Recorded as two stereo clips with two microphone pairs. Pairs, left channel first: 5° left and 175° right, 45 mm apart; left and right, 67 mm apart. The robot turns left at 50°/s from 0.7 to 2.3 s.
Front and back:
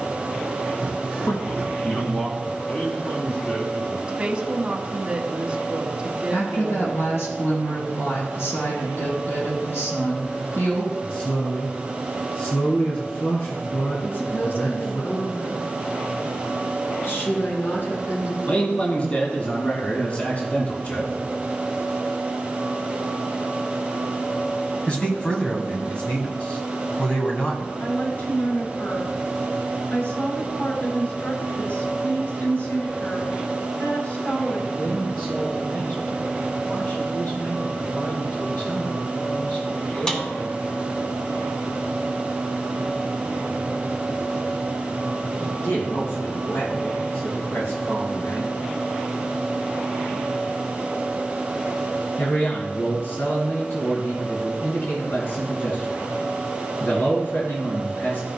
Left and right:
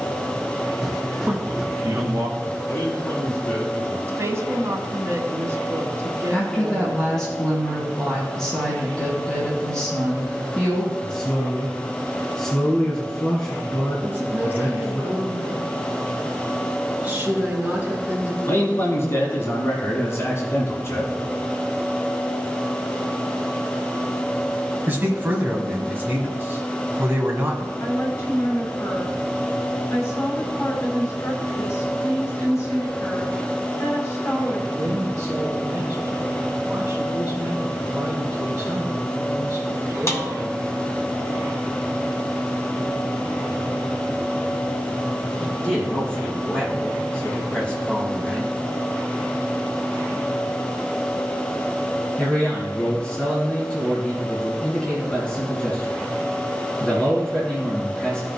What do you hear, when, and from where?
1.3 s a man speaking: 25° right, 2 m; by 2.6 s 75° right, 2 m
2.7 s a man speaking: 45° left, 2.5 m
4.1 s a woman speaking: 115° right, 1.5 m
6.3 s a woman speaking: 10° left, 3.5 m
11.0 s a man speaking: 15° left, 1.8 m
14.0 s a woman speaking: 25° right, 3.5 m
18.5 s a man speaking: 50° left, 1.9 m
24.9 s a man speaking: 45° right, 1.6 m
27.8 s a woman speaking: 40° left, 3.5 m
34.8 s a man speaking: 35° right, 3 m
40.1 s a snare drum: 65° left, 2 m
45.4 s a man speaking: 20° left, 3.5 m
52.2 s a man speaking: 20° left, 2.5 m